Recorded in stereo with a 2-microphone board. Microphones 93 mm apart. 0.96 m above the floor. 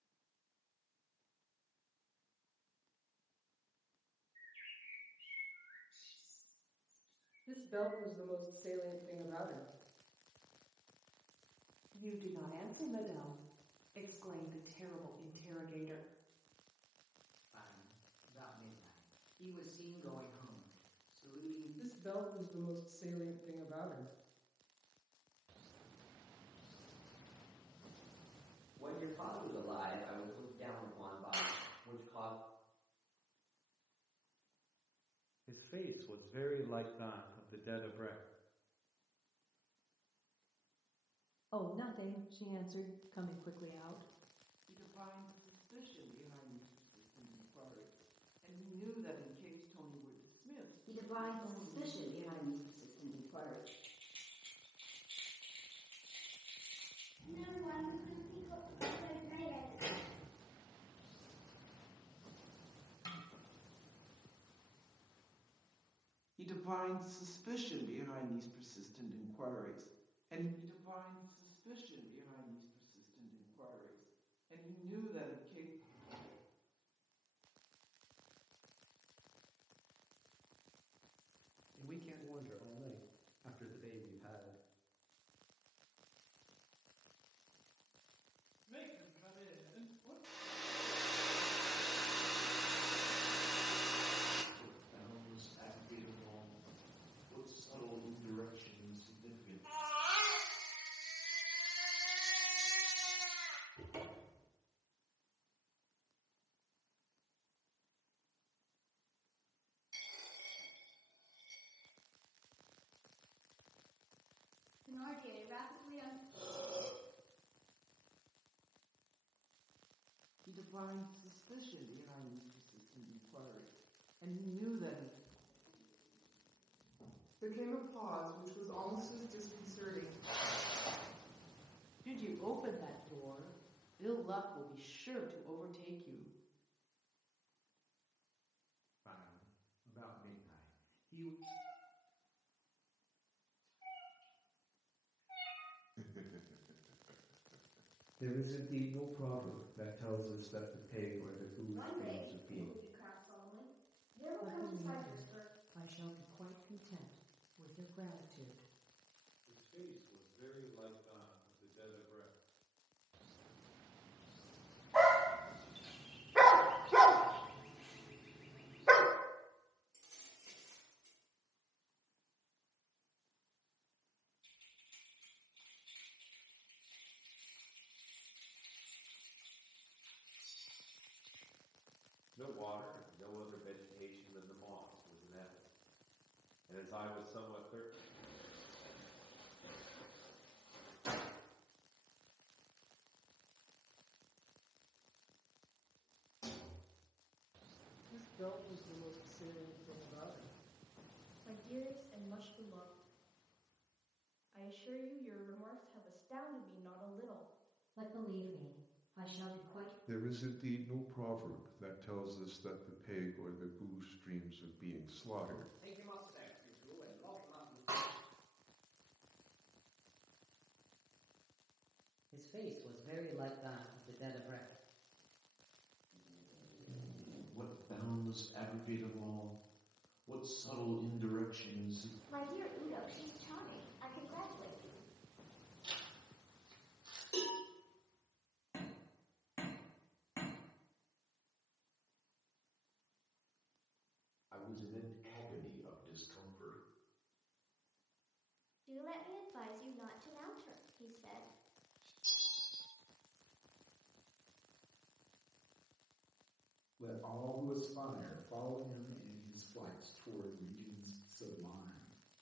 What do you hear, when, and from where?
4.3 s a bird: 80° left, 1.0 m
7.5 s a woman speaking: 15° right (ahead or behind), 0.8 m
11.9 s a woman speaking: 20° right (ahead or behind), 0.9 m
17.5 s a man speaking: 60° left (ahead or behind), 2 m
21.8 s a woman speaking: 5° right (ahead or behind), 0.8 m
28.8 s a man speaking: 80° right, 2.5 m
31.3 s a clap: 60° right (ahead or behind), 1.6 m
35.5 s a man speaking: 25° left (ahead or behind), 0.5 m
41.5 s a woman speaking: 50° left (ahead or behind), 0.5 m
44.7 s a woman speaking: 15° right (ahead or behind), 0.8 m
50.9 s a woman speaking: 70° left (ahead or behind), 0.8 m
53.7 s keys jangling: 70° right (ahead or behind), 0.9 m
57.2 s a child speaking: 45° left (ahead or behind), 1.6 m
63.0 s a snare drum: 45° left (ahead or behind), 0.6 m
66.4 s a woman speaking: centre (ahead or behind), 0.9 m
70.6 s a woman speaking: 70° right (ahead or behind), 1.1 m
75.8 s a drawer: 55° right (ahead or behind), 1.5 m
81.8 s a man speaking: 5° right (ahead or behind), 0.6 m
88.7 s a woman speaking: 25° left (ahead or behind), 1.0 m
90.2 s a hair dryer: 5° left (ahead or behind), 0.5 m
94.5 s a man speaking: 50° left (ahead or behind), 1.9 m
99.6 s a baby crying: 70° right (ahead or behind), 1.4 m
103.8 s a cupboard door: 40° right (ahead or behind), 0.8 m
109.9 s a dropped coin: 50° right (ahead or behind), 1.7 m
114.9 s a woman speaking: 35° right (ahead or behind), 0.7 m
116.3 s breathing: 70° right (ahead or behind), 1.9 m
120.5 s a woman speaking: 50° right (ahead or behind), 0.5 m
125.3 s writing: 40° left (ahead or behind), 0.5 m
127.4 s a woman speaking: 35° left (ahead or behind), 1.2 m
130.2 s a whoosh: 50° left (ahead or behind), 0.6 m
132.1 s a woman speaking: 5° left (ahead or behind), 0.8 m
139.1 s a man speaking: 30° left (ahead or behind), 0.7 m
141.4 s a cat meowing: 55° left (ahead or behind), 1.9 m
146.0 s laughter: 45° right (ahead or behind), 0.6 m
148.2 s a man speaking: 30° left (ahead or behind), 0.7 m
151.7 s a woman speaking: 70° right (ahead or behind), 2 m
154.4 s a woman speaking: 30° right (ahead or behind), 0.6 m
159.5 s a man speaking: 70° left (ahead or behind), 2.5 m
164.9 s a dog barking: 5° right (ahead or behind), 0.6 m
169.9 s keys jangling: 40° right (ahead or behind), 2.0 m
174.4 s keys jangling: 60° left (ahead or behind), 2.5 m
180.4 s a bell: 35° right (ahead or behind), 0.9 m
182.4 s a man speaking: 45° left (ahead or behind), 0.6 m
187.9 s crumpling: 75° left (ahead or behind), 0.7 m
191.0 s a gunshot: 70° right (ahead or behind), 2 m
196.4 s a rattle: 40° left (ahead or behind), 0.7 m
198.1 s a woman speaking: 45° left (ahead or behind), 0.5 m
201.4 s a woman speaking: 5° right (ahead or behind), 1.1 m
208.0 s a woman speaking: 60° right (ahead or behind), 1.0 m
210.1 s a man speaking: centre (ahead or behind), 0.6 m
215.8 s a man speaking: 35° left (ahead or behind), 1.5 m
217.9 s a snare drum: 40° right (ahead or behind), 2 m
222.3 s a man speaking: 35° right (ahead or behind), 0.6 m
226.1 s tape being pulled: 70° right (ahead or behind), 1.6 m
227.5 s a man speaking: 50° left (ahead or behind), 1.2 m
232.3 s a woman speaking: 65° left (ahead or behind), 2 m
235.8 s a zipper: 55° right (ahead or behind), 0.8 m
237.3 s a cowbell: 30° left (ahead or behind), 1.4 m
238.7 s hammering: 35° left (ahead or behind), 1.3 m
244.5 s a man speaking: 35° left (ahead or behind), 1.3 m
248.9 s a woman speaking: centre (ahead or behind), 0.8 m
252.2 s a bell: 40° right (ahead or behind), 2 m
257.0 s a man speaking: 70° left (ahead or behind), 1.6 m